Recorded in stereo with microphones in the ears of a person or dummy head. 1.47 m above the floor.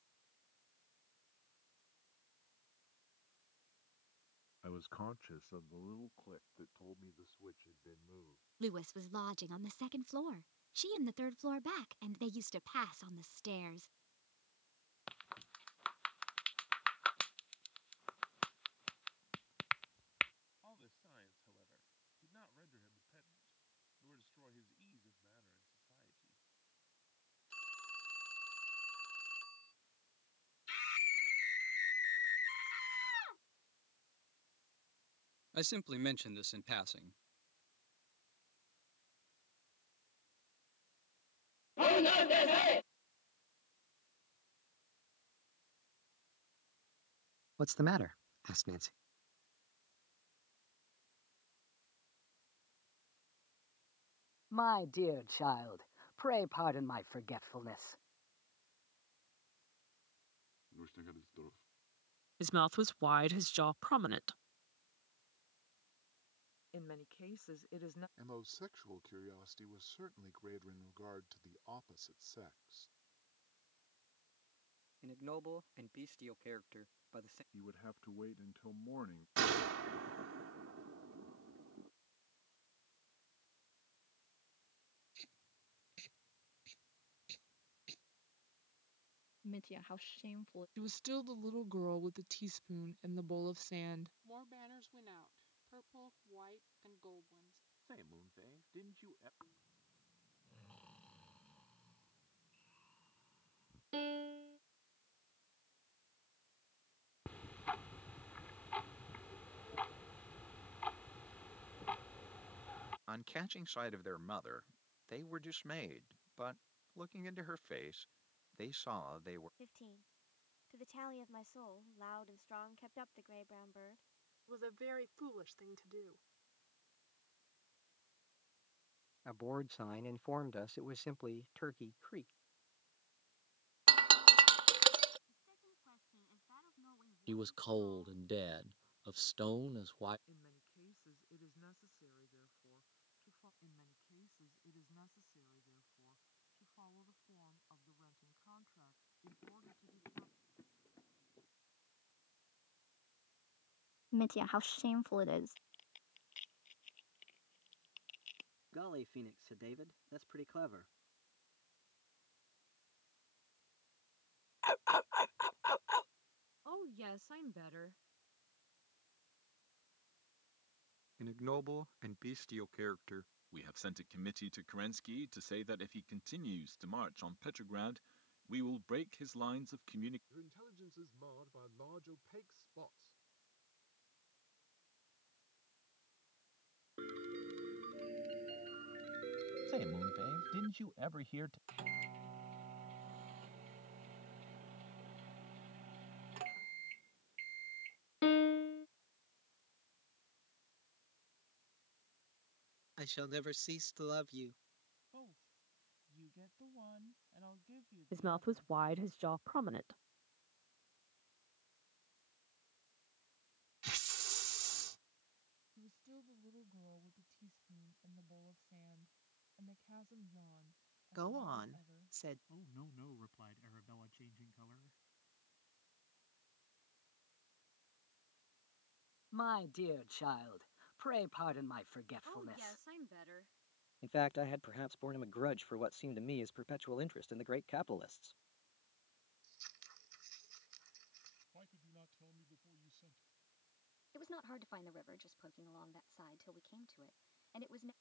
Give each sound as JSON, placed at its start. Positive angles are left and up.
{"t": 4.6, "sound": "a man speaking", "side_deg": 70}
{"t": 8.6, "sound": "a woman speaking", "side_deg": -65}
{"t": 15.1, "sound": "a crack", "side_deg": 0}
{"t": 20.6, "sound": "a woman speaking", "side_deg": 5}
{"t": 27.5, "sound": "a phone ringing", "side_deg": 10}
{"t": 30.7, "sound": "a scream", "side_deg": 85}
{"t": 35.5, "sound": "a man speaking", "side_deg": -55}
{"t": 41.8, "sound": "a shout", "side_deg": 45}
{"t": 47.6, "sound": "a man speaking", "side_deg": -75}
{"t": 54.5, "sound": "a man speaking", "side_deg": 15}
{"t": 60.7, "sound": "a man speaking", "side_deg": 70}
{"t": 62.4, "sound": "a woman speaking", "side_deg": -70}
{"t": 66.7, "sound": "a woman speaking", "side_deg": 85}
{"t": 68.2, "sound": "a man speaking", "side_deg": -20}
{"t": 75.0, "sound": "a man speaking", "side_deg": -45}
{"t": 77.5, "sound": "a man speaking", "side_deg": 80}
{"t": 79.4, "sound": "a gunshot", "side_deg": -75}
{"t": 85.2, "sound": "tape being pulled", "side_deg": -35}
{"t": 89.4, "sound": "a woman speaking", "side_deg": 50}
{"t": 90.8, "sound": "a woman speaking", "side_deg": -55}
{"t": 94.2, "sound": "a woman speaking", "side_deg": -25}
{"t": 97.8, "sound": "a man speaking", "side_deg": -25}
{"t": 99.4, "sound": "snoring", "side_deg": 0}
{"t": 103.9, "sound": "a piano", "side_deg": -40}
{"t": 107.3, "sound": "ticking", "side_deg": 5}
{"t": 113.1, "sound": "a man speaking", "side_deg": 0}
{"t": 119.6, "sound": "a woman speaking", "side_deg": 35}
{"t": 124.5, "sound": "a woman speaking", "side_deg": -70}
{"t": 129.2, "sound": "a man speaking", "side_deg": 0}
{"t": 133.9, "sound": "breaking glass", "side_deg": -30}
{"t": 135.3, "sound": "a woman speaking", "side_deg": 90}
{"t": 137.3, "sound": "a man speaking", "side_deg": -20}
{"t": 140.3, "sound": "a woman speaking", "side_deg": 85}
{"t": 143.6, "sound": "a woman speaking", "side_deg": 80}
{"t": 149.3, "sound": "running footsteps", "side_deg": 15}
{"t": 154.1, "sound": "a woman speaking", "side_deg": 80}
{"t": 155.6, "sound": "a crack", "side_deg": 45}
{"t": 158.7, "sound": "a man speaking", "side_deg": -85}
{"t": 164.6, "sound": "a dog barking", "side_deg": 15}
{"t": 166.7, "sound": "a woman speaking", "side_deg": -85}
{"t": 171.2, "sound": "a man speaking", "side_deg": -65}
{"t": 173.5, "sound": "a man speaking", "side_deg": -65}
{"t": 180.3, "sound": "a man speaking", "side_deg": -75}
{"t": 187.0, "sound": "a piano", "side_deg": -35}
{"t": 189.7, "sound": "a man speaking", "side_deg": -25}
{"t": 191.7, "sound": "a microwave", "side_deg": -50}
{"t": 198.2, "sound": "a piano", "side_deg": 65}
{"t": 203.0, "sound": "a man speaking", "side_deg": -55}
{"t": 205.1, "sound": "a woman speaking", "side_deg": -50}
{"t": 208.1, "sound": "a woman speaking", "side_deg": -40}
{"t": 213.8, "sound": "a hiss", "side_deg": -60}
{"t": 215.8, "sound": "a woman speaking", "side_deg": -45}
{"t": 221.2, "sound": "a woman speaking", "side_deg": -60}
{"t": 222.5, "sound": "a man speaking", "side_deg": 50}
{"t": 229.3, "sound": "a man speaking", "side_deg": 80}
{"t": 232.2, "sound": "a woman speaking", "side_deg": -75}
{"t": 234.0, "sound": "a man speaking", "side_deg": 25}
{"t": 239.4, "sound": "scissors", "side_deg": -70}
{"t": 241.5, "sound": "a man speaking", "side_deg": -35}
{"t": 244.1, "sound": "a woman speaking", "side_deg": 25}